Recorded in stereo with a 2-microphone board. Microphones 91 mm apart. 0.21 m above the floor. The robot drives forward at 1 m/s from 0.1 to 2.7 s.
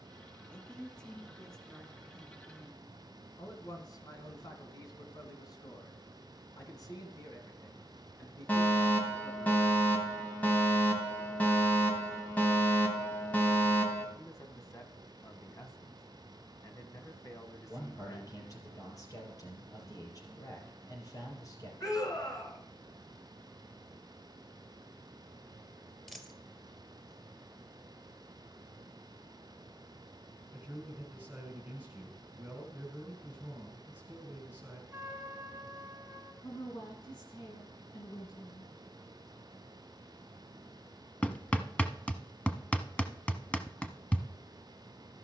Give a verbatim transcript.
I think team quiz start campaign. All at once, my old faculties were further restored. I could see and hear everything, and people were talking together loudly. He was of the sect of the Essens, and had never failed to One deceive party men. came to the gaunt skeleton of the ancient wreck and found the skeptic. The jury had decided against you. Well, their verdict was wrong, but still they decided. Homer wagged his tail and went in.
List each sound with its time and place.
0.5 s a woman speaking: 10° left (ahead or behind), 1.2 m; by 3.0 s 5° left (ahead or behind), 3 m
3.4 s a man speaking: 45° left (ahead or behind), 2.5 m
8.5 s a fire alarm: 15° left (ahead or behind), 2.5 m
14.2 s a man speaking: 40° left (ahead or behind), 1.2 m
17.7 s a man speaking: 40° left (ahead or behind), 4.5 m
21.8 s a scream: 45° left (ahead or behind), 2.5 m
26.1 s a dropped coin: 5° left (ahead or behind), 1.0 m
30.5 s a man speaking: 15° right (ahead or behind), 2.5 m
34.9 s a trumpet: 25° right (ahead or behind), 1.8 m
36.4 s a woman speaking: 50° left (ahead or behind), 2.5 m
41.2 s hammering: 15° left (ahead or behind), 0.8 m